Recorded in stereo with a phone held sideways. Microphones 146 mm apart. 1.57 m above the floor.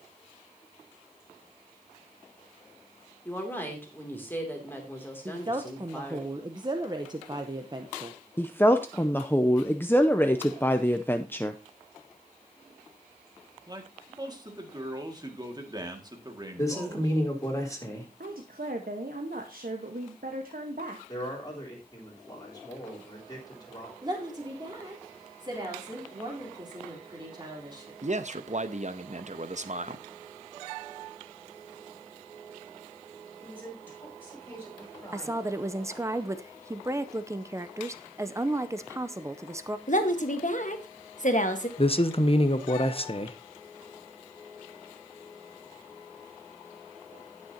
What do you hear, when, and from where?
3.2 s a woman speaking: 15° left (ahead or behind), 2.5 m
5.2 s a woman speaking: 30° right (ahead or behind), 0.8 m
8.4 s a woman speaking: 15° left (ahead or behind), 0.5 m
13.7 s a man speaking: 25° right (ahead or behind), 2.0 m
16.6 s a man speaking: 20° left (ahead or behind), 3 m
18.2 s a woman speaking: 90° right, 1.2 m
21.1 s a man speaking: 25° left (ahead or behind), 3.5 m
24.0 s a woman speaking: 30° right (ahead or behind), 3.5 m
28.0 s a man speaking: 55° right (ahead or behind), 0.8 m
33.4 s a woman speaking: 15° left (ahead or behind), 8 m
35.1 s a woman speaking: 20° right (ahead or behind), 0.5 m
39.9 s a woman speaking: 60° left (ahead or behind), 1.3 m
41.8 s a man speaking: 40° left (ahead or behind), 0.7 m